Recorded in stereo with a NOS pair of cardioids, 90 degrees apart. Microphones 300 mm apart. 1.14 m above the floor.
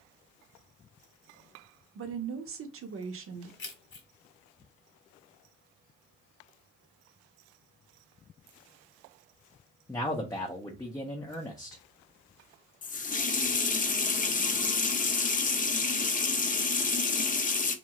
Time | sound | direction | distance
1.9 | a woman speaking | 45° right | 0.8 m
3.6 | keys jangling | 35° left | 1.0 m
9.9 | a man speaking | 10° left | 0.6 m
12.8 | a running tap | 25° left | 0.6 m